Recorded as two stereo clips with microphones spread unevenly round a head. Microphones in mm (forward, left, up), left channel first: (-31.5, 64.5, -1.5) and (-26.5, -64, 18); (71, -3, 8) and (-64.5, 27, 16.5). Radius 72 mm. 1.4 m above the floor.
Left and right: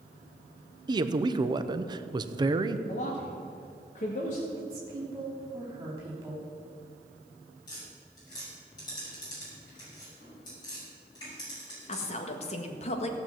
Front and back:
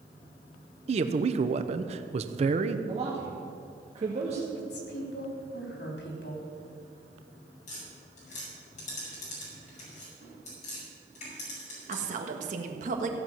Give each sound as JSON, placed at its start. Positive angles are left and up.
{"t": 0.9, "sound": "a man speaking", "azimuth_deg": -150, "distance_m": 0.8}
{"t": 2.9, "sound": "a man speaking", "azimuth_deg": 120, "distance_m": 2.0}
{"t": 4.5, "sound": "a woman speaking", "azimuth_deg": -20, "distance_m": 3.5}
{"t": 7.7, "sound": "tapping", "azimuth_deg": 25, "distance_m": 6.0}
{"t": 11.9, "sound": "a woman speaking", "azimuth_deg": 130, "distance_m": 1.6}